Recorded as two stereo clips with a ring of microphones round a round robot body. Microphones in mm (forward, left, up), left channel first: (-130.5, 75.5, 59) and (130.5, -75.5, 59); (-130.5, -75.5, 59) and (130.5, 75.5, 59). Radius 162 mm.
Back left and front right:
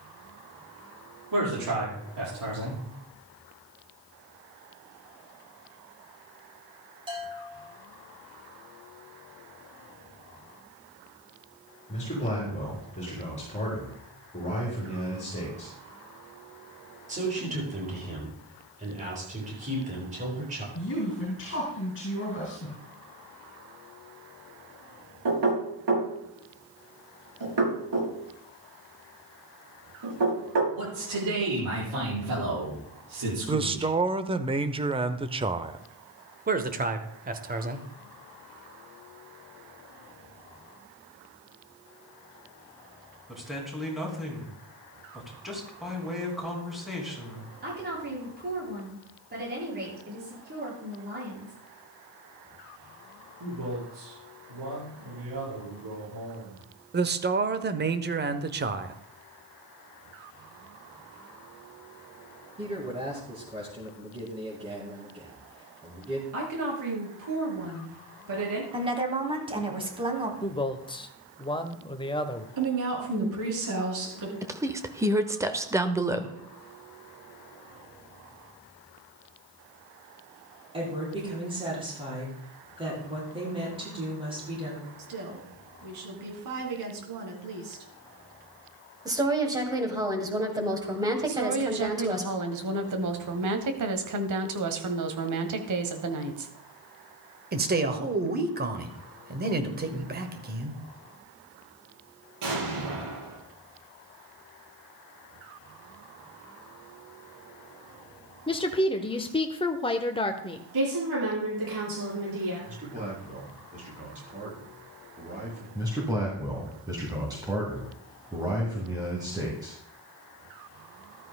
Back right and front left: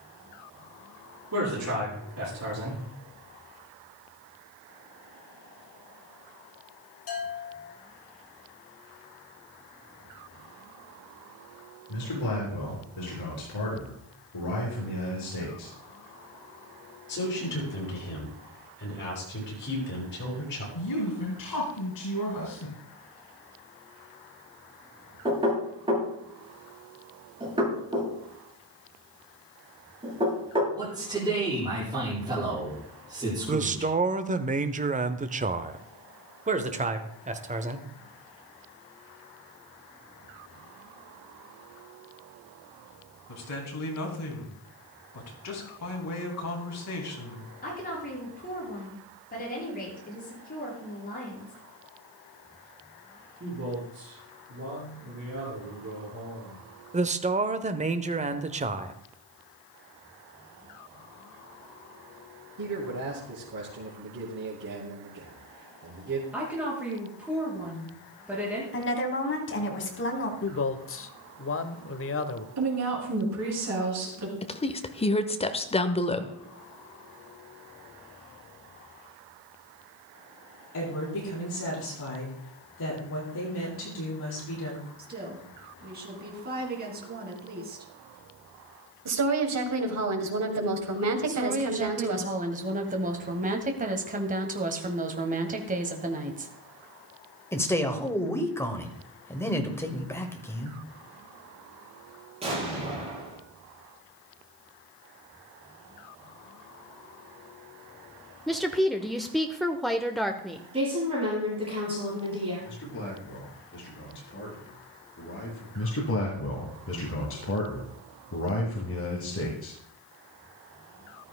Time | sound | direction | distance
1.3 | a man speaking | 15° right | 8 m
7.1 | a bell | 105° right | 4.5 m
11.9 | a man speaking | 140° right | 6 m
17.1 | a man speaking | 95° right | 9.5 m
20.8 | a woman speaking | 160° right | 4 m
25.2 | knocking | 45° right | 7 m
30.7 | a man speaking | 45° right | 9 m
33.5 | a man speaking | 15° left | 0.9 m
36.5 | a man speaking | 10° right | 1.4 m
43.3 | a man speaking | 120° right | 4 m
47.6 | a woman speaking | 90° right | 8.5 m
53.4 | a man speaking | 20° right | 7 m
56.9 | a man speaking | 20° right | 1.0 m
62.6 | a man speaking | 40° left | 3.5 m
66.3 | a woman speaking | 55° right | 5.5 m
68.7 | a woman speaking | 100° right | 3 m
70.4 | a man speaking | 145° right | 1.2 m
72.6 | a woman speaking | 5° right | 5 m
74.4 | a woman speaking | 100° right | 1.1 m
80.7 | a woman speaking | 105° right | 9.5 m
85.0 | a woman speaking | 30° right | 3.5 m
89.0 | a woman speaking | 45° left | 2.5 m
91.2 | a woman speaking | 30° right | 1.8 m
97.5 | a man speaking | 70° right | 1.7 m
102.4 | an explosion | 40° right | 6 m
108.5 | a woman speaking | 120° left | 0.9 m
110.7 | a woman speaking | 40° right | 8.5 m
112.6 | a man speaking | 95° right | 8.5 m
115.8 | a man speaking | 110° right | 2.5 m